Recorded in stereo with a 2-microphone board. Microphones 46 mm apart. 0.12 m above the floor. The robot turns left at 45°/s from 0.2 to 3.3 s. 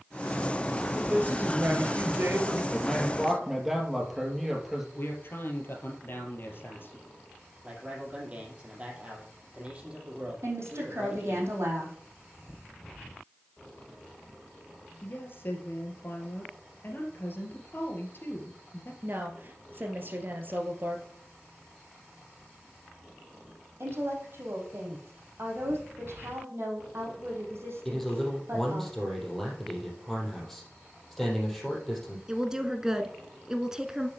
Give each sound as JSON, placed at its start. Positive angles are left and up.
{"t": 0.9, "sound": "a man speaking", "azimuth_deg": -35, "distance_m": 2.0}
{"t": 2.7, "sound": "a man speaking", "side_deg": 15, "distance_m": 3.0}
{"t": 5.0, "sound": "a man speaking", "side_deg": 50, "distance_m": 2.5}
{"t": 7.6, "sound": "a man speaking", "side_deg": -25, "distance_m": 4.0}
{"t": 10.4, "sound": "a woman speaking", "side_deg": -70, "distance_m": 4.5}
{"t": 15.0, "sound": "a woman speaking", "side_deg": 45, "distance_m": 3.0}
{"t": 19.0, "sound": "a woman speaking", "side_deg": -45, "distance_m": 2.0}
{"t": 23.8, "sound": "a woman speaking", "side_deg": -55, "distance_m": 4.0}
{"t": 27.9, "sound": "a man speaking", "side_deg": 5, "distance_m": 4.0}
{"t": 32.3, "sound": "a woman speaking", "side_deg": -10, "distance_m": 1.1}